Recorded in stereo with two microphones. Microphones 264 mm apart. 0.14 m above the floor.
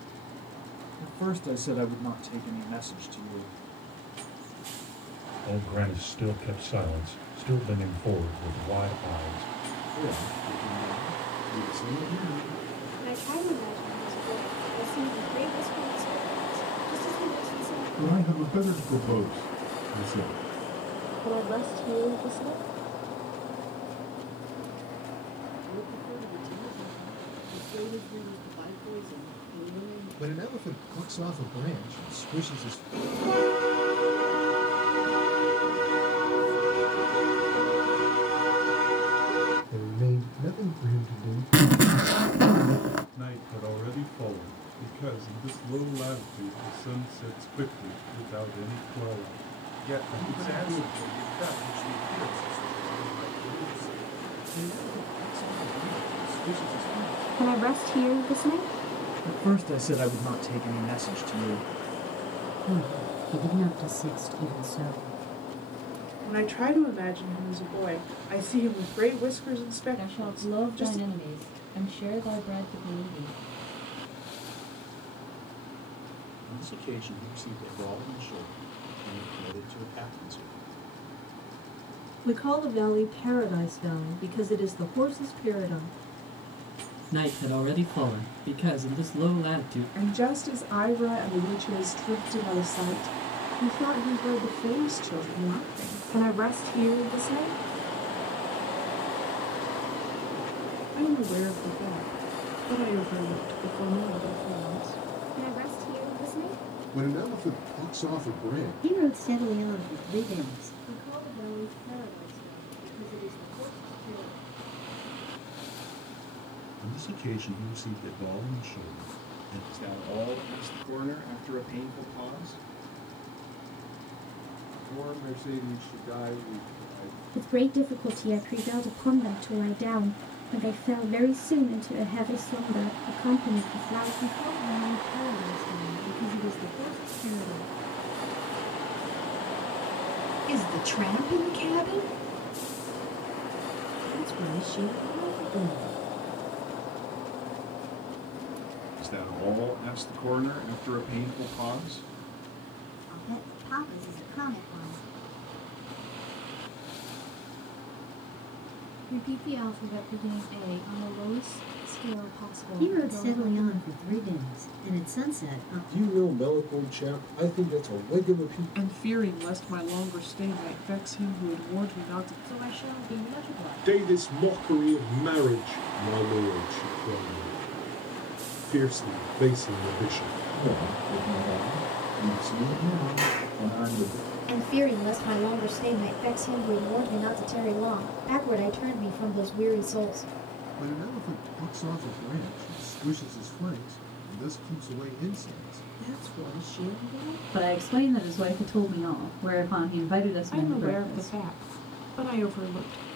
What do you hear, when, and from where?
1.0 s a man speaking: 20° right (ahead or behind), 1.8 m
5.5 s a man speaking: 35° right (ahead or behind), 3.5 m
9.9 s a man speaking: 5° right (ahead or behind), 1.9 m
13.0 s a woman speaking: 25° left (ahead or behind), 1.6 m
18.0 s a man speaking: 25° right (ahead or behind), 1.7 m
21.2 s a woman speaking: 20° right (ahead or behind), 2.5 m
25.7 s a man speaking: 30° right (ahead or behind), 3 m
30.2 s a man speaking: 40° right (ahead or behind), 3.5 m
32.9 s a bell: 25° right (ahead or behind), 2.5 m
39.7 s a man speaking: 40° right (ahead or behind), 2 m
41.5 s a zipper: 65° right (ahead or behind), 0.6 m
43.1 s a man speaking: 5° left (ahead or behind), 2.0 m
49.9 s a man speaking: 10° left (ahead or behind), 2.0 m
54.5 s a man speaking: 40° right (ahead or behind), 3 m
57.4 s a woman speaking: 5° right (ahead or behind), 1.2 m
59.2 s a man speaking: centre (ahead or behind), 2.5 m
62.7 s a woman speaking: 20° right (ahead or behind), 1.4 m
66.2 s a woman speaking: 5° right (ahead or behind), 2 m
70.0 s a woman speaking: 40° right (ahead or behind), 3.5 m
76.5 s a man speaking: 20° right (ahead or behind), 3 m
82.2 s a woman speaking: 20° left (ahead or behind), 1.6 m
87.1 s a man speaking: 30° right (ahead or behind), 1.5 m
90.0 s a woman speaking: 15° right (ahead or behind), 2.0 m
96.1 s a woman speaking: 10° right (ahead or behind), 1.1 m
101.0 s a woman speaking: 25° left (ahead or behind), 1.2 m
105.3 s a woman speaking: 25° left (ahead or behind), 1.9 m
106.9 s a man speaking: 10° right (ahead or behind), 2.5 m
108.8 s a woman speaking: 25° right (ahead or behind), 3 m
110.9 s a woman speaking: 40° right (ahead or behind), 2.5 m
116.8 s a man speaking: 10° left (ahead or behind), 2 m
119.7 s a man speaking: 35° right (ahead or behind), 1.6 m
124.8 s a man speaking: 10° right (ahead or behind), 1.7 m
127.3 s a woman speaking: 35° right (ahead or behind), 2 m
134.2 s a woman speaking: centre (ahead or behind), 3 m
140.5 s a woman speaking: 30° left (ahead or behind), 1.5 m
144.1 s a woman speaking: 20° right (ahead or behind), 1.4 m
149.0 s a man speaking: 20° right (ahead or behind), 1.5 m
153.1 s a woman speaking: 15° left (ahead or behind), 1.4 m
159.1 s a woman speaking: 20° right (ahead or behind), 1.9 m
162.8 s a woman speaking: 50° right (ahead or behind), 2.5 m
165.9 s a man speaking: 15° right (ahead or behind), 3 m
168.8 s a woman speaking: centre (ahead or behind), 1.1 m
172.4 s a woman speaking: 25° right (ahead or behind), 1.6 m
173.8 s a man speaking: 50° right (ahead or behind), 1.6 m
180.5 s a man speaking: 15° right (ahead or behind), 3 m
183.2 s a clap: 25° right (ahead or behind), 2 m
184.5 s a woman speaking: 30° left (ahead or behind), 1.8 m
190.8 s a man speaking: 15° right (ahead or behind), 1.5 m
196.0 s a woman speaking: 40° right (ahead or behind), 2 m
197.5 s a woman speaking: 15° right (ahead or behind), 1.2 m
200.5 s a woman speaking: centre (ahead or behind), 1.0 m